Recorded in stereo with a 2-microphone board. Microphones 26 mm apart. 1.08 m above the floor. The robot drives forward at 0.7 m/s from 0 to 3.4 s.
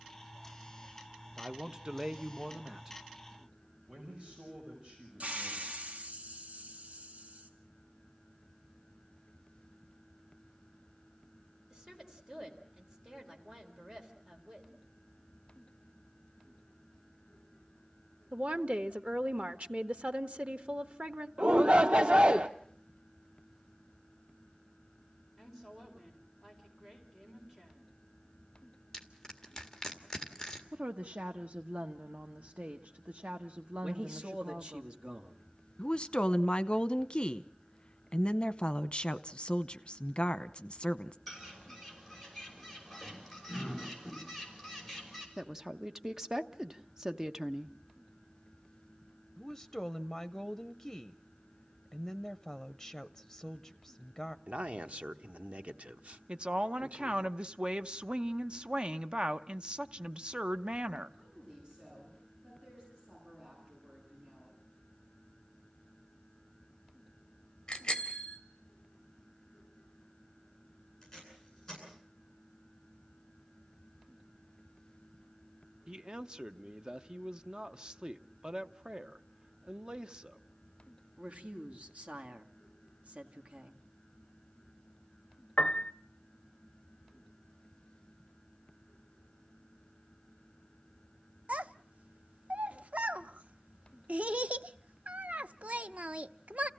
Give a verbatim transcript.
I won't delay you more than that. When he saw that she was dead, the servant stood and stared like one bereft of wit. The warm days of early March made the southern city full of fragrant... And so it went, like a great game of chance. What are the shadows of London on the stage to the shadows of London? When he saw Chicago? That she was gone. Who has stolen my golden key? And then there followed shouts of soldiers and guards and servants. That was hardly to be expected, said the attorney. Who has stolen my golden key? And then there followed shouts of soldiers and guards. And I answer in the negative. It's all on account of this way of swinging and swaying about in such an absurd manner. I believe so, but there's the supper afterward, you know. He answered me that he was not asleep, but at prayer, and lay so. Refuse, sire, said Fouquet. Oh, that's great, Molly. Come on.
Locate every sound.
1.3 s a man speaking: 40° right (ahead or behind), 1.2 m; by 3.0 s 20° right (ahead or behind), 2 m
3.9 s a man speaking: 45° right (ahead or behind), 6 m
5.2 s a hiss: 70° right (ahead or behind), 2.0 m
11.7 s a woman speaking: 25° right (ahead or behind), 4 m
18.3 s a woman speaking: 55° right (ahead or behind), 1.0 m
21.4 s a shout: 55° right (ahead or behind), 0.8 m
25.4 s a woman speaking: 20° right (ahead or behind), 4.5 m
28.9 s crushing: 15° left (ahead or behind), 1.9 m
30.7 s a woman speaking: 75° right (ahead or behind), 1.0 m
33.8 s a man speaking: 45° right (ahead or behind), 1.9 m
35.8 s a woman speaking: 40° left (ahead or behind), 0.8 m
41.3 s a bird: 5° right (ahead or behind), 6 m
45.4 s a woman speaking: 25° right (ahead or behind), 1.1 m
49.4 s a woman speaking: 10° left (ahead or behind), 0.6 m
54.5 s a man speaking: 60° right (ahead or behind), 1.1 m
56.3 s a woman speaking: 45° right (ahead or behind), 0.8 m
61.1 s a woman speaking: 35° right (ahead or behind), 9.5 m
67.7 s a bicycle bell: 25° left (ahead or behind), 2 m
71.0 s tape being pulled: 10° left (ahead or behind), 9.5 m
75.9 s a man speaking: 40° right (ahead or behind), 0.7 m
81.2 s a woman speaking: 65° right (ahead or behind), 2 m
85.6 s a piano: 35° left (ahead or behind), 0.8 m
91.5 s a child speaking: 60° right (ahead or behind), 0.7 m